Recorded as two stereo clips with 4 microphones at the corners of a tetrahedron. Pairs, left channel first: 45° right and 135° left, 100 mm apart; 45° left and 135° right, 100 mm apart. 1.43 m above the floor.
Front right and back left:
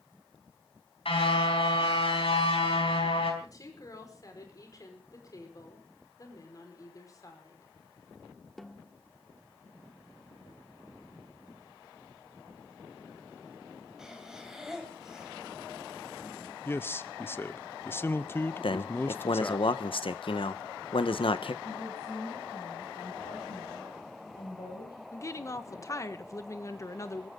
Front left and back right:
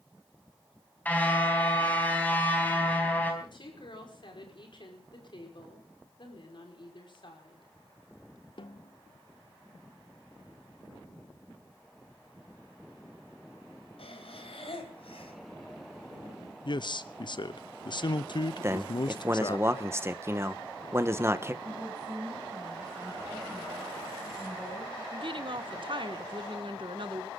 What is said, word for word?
The two girls sat at each end of the table, the men on either side. Yes, he said. The similitude Then, most if one exact. is a walking stick, you know, one does not care. I'm getting awful tired of living under another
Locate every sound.
1.1 s a car horn: 30° right, 4.5 m
3.4 s a woman speaking: 10° left, 5 m
8.6 s a snare drum: 40° left, 1.5 m
14.0 s breathing: 50° left, 3 m
16.6 s a man speaking: 15° left, 0.7 m
18.6 s a man speaking: 70° right, 1.2 m
21.6 s a woman speaking: 70° right, 6 m
25.1 s a woman speaking: 105° right, 1.4 m